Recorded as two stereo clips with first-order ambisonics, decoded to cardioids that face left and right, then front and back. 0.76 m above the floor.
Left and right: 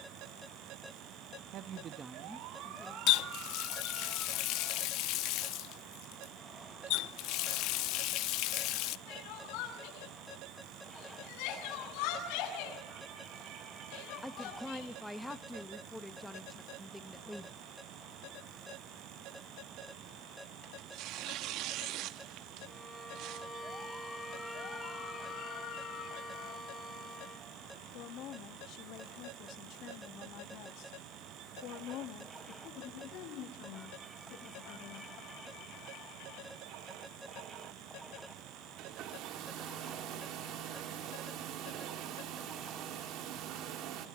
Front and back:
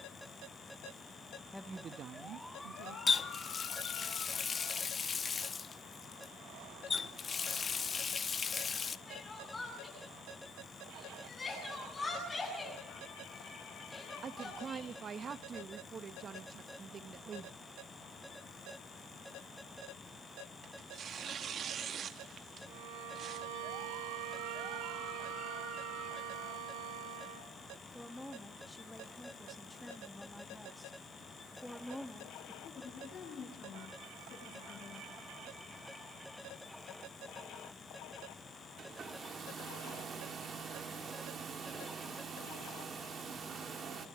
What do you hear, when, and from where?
1.5 s a woman speaking: 80° right, 0.8 m; by 3.0 s 165° left, 1.5 m
3.1 s a running tap: 70° left, 0.6 m
9.1 s crying: 75° left, 8.5 m
14.2 s a woman speaking: 175° left, 0.7 m
20.6 s tearing paper: 120° right, 0.6 m
22.6 s a violin: 175° left, 8 m
27.9 s a woman speaking: 85° left, 1.5 m
32.6 s a woman speaking: 55° left, 8.5 m
38.8 s a hair dryer: 120° right, 2 m